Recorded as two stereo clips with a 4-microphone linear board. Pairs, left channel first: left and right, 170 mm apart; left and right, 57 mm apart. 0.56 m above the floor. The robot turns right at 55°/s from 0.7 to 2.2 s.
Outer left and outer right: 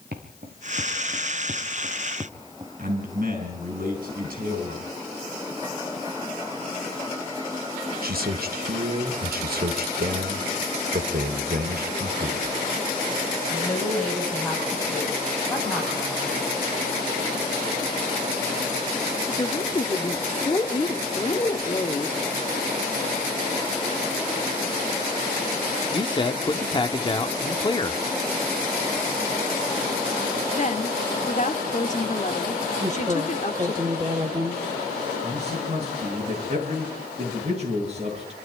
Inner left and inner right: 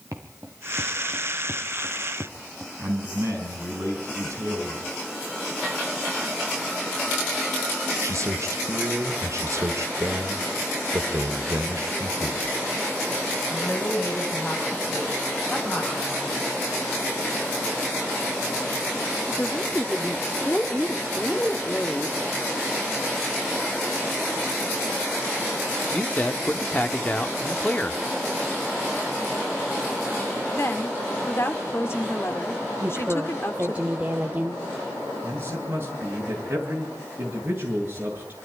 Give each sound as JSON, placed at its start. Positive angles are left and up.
{"t": 0.1, "sound": "footsteps", "side_deg": -75, "distance_m": 3.0}
{"t": 2.8, "sound": "a man speaking", "side_deg": -60, "distance_m": 7.0}
{"t": 8.0, "sound": "a man speaking", "side_deg": -65, "distance_m": 2.0}
{"t": 13.5, "sound": "a woman speaking", "side_deg": 10, "distance_m": 5.0}
{"t": 19.3, "sound": "a woman speaking", "side_deg": 30, "distance_m": 1.4}
{"t": 25.9, "sound": "a man speaking", "side_deg": 30, "distance_m": 0.9}
{"t": 30.6, "sound": "a woman speaking", "side_deg": 45, "distance_m": 1.9}
{"t": 32.8, "sound": "a woman speaking", "side_deg": -30, "distance_m": 1.5}
{"t": 35.2, "sound": "a man speaking", "side_deg": -40, "distance_m": 7.5}